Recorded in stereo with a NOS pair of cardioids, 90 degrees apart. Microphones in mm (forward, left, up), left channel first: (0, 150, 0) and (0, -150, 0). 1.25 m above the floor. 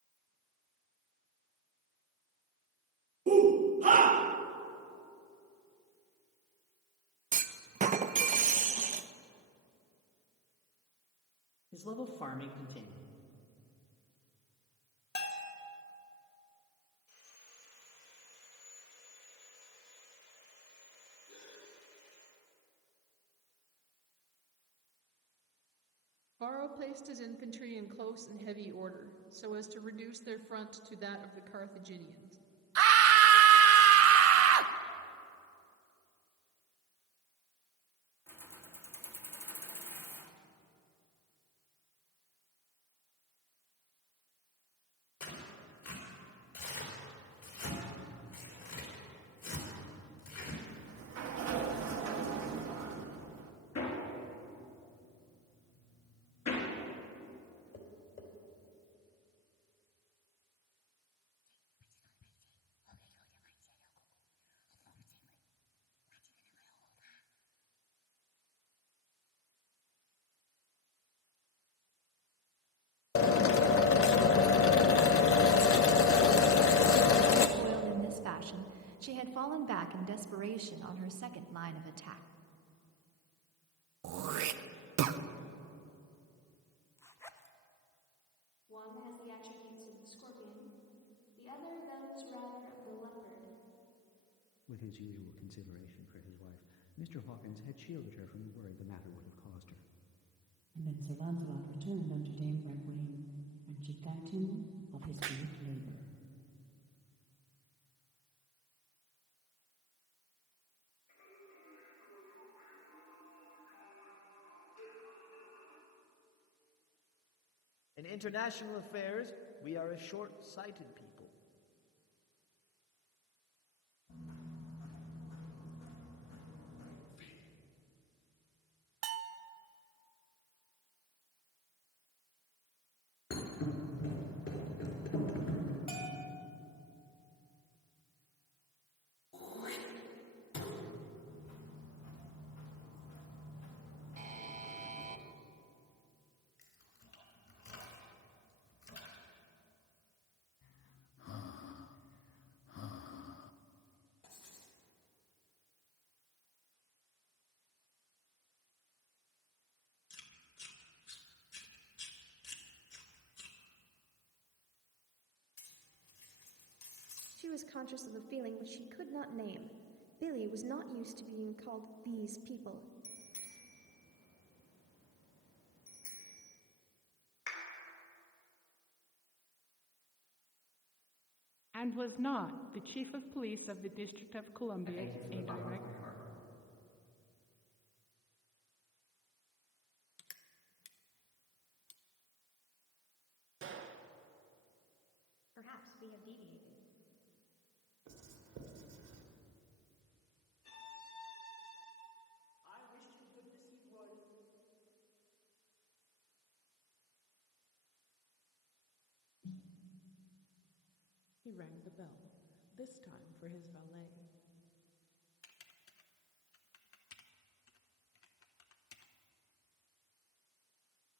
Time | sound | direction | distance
3.3 | a shout | 25° right | 0.7 m
7.3 | a clunk | 25° right | 0.5 m
11.7 | a man speaking | 20° left | 1.7 m
15.2 | a bell | 35° left | 2.0 m
17.1 | sawing | 55° left | 5.5 m
21.3 | a gasp | 45° left | 5.5 m
26.4 | a woman speaking | 35° right | 0.7 m
32.8 | a scream | 55° right | 0.9 m
38.3 | keys jangling | 5° left | 1.5 m
45.2 | tearing paper | 50° left | 4.5 m
50.7 | a sliding door | 60° right | 1.5 m
53.8 | hammering | 55° left | 4 m
57.7 | tapping | 40° left | 3.5 m
61.5 | whispering | 30° left | 0.6 m
73.2 | a drill | 50° left | 0.8 m
77.6 | a woman speaking | 55° right | 0.9 m
84.0 | throat clearing | 65° right | 0.7 m
87.0 | a zipper | 10° left | 0.7 m
88.7 | a woman speaking | 35° left | 3 m
94.7 | a man speaking | 70° left | 0.6 m
100.8 | a woman speaking | 20° right | 1.1 m
105.0 | a crack | 45° right | 0.6 m
111.1 | singing | 60° left | 5.5 m
114.8 | a cowbell | 65° left | 5 m
118.0 | a man speaking | 55° left | 0.6 m
124.1 | footsteps | 60° left | 4.5 m
127.1 | whispering | 65° left | 1.3 m
129.0 | a bell | 55° right | 0.7 m
133.3 | a thud | 55° left | 5 m
135.9 | a bell | 30° left | 3 m
139.3 | throat clearing | 45° left | 3 m
141.3 | footsteps | 60° left | 5 m
144.2 | a buzzer | 25° right | 0.9 m
146.6 | keys jangling | 40° left | 4 m
150.6 | breathing | 45° left | 0.6 m
154.2 | writing | 60° left | 3.5 m
160.1 | chewing | 40° left | 1.9 m
165.6 | cutlery clinking | 65° left | 3 m
167.4 | a woman speaking | 35° right | 0.7 m
173.0 | a bicycle bell | 50° left | 5 m
177.5 | a clap | 40° left | 3.5 m
181.7 | a woman speaking | 5° left | 0.6 m
184.9 | a man speaking | 55° left | 3 m
190.2 | crushing | 45° left | 0.7 m
193.6 | a gunshot | 40° right | 1.0 m
195.6 | a woman speaking | 45° left | 1.5 m
198.1 | writing | 65° right | 1.9 m
200.6 | a violin | 50° left | 3.5 m
202.6 | a woman speaking | 70° left | 3.5 m
209.4 | a snare drum | 45° left | 5 m
211.4 | a woman speaking | 40° left | 0.9 m
215.4 | typing on a keyboard | 50° left | 0.9 m